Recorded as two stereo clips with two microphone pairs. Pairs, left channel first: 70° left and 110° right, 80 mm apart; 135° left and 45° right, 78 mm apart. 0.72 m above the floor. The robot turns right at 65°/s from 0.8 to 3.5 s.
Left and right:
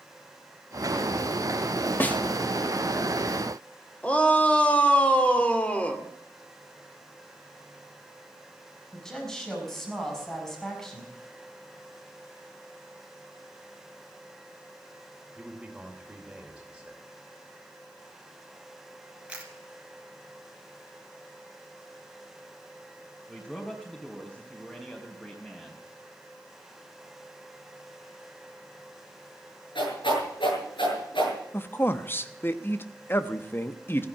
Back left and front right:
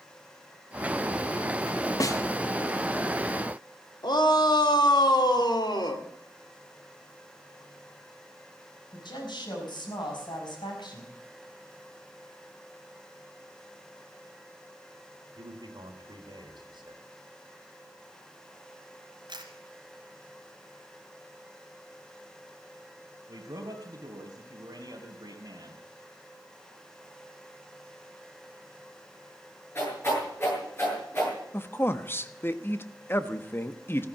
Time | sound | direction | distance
2.0 | a snare drum | 130° left | 1.3 m
4.0 | a shout | 145° left | 2.5 m
8.9 | a woman speaking | 155° left | 6.5 m
15.3 | a man speaking | 30° right | 3 m
19.3 | a camera shutter | 30° right | 2.5 m
23.3 | a man speaking | 5° right | 3.5 m
29.8 | a whoosh | 80° left | 8.5 m
31.5 | a man speaking | 105° left | 1.0 m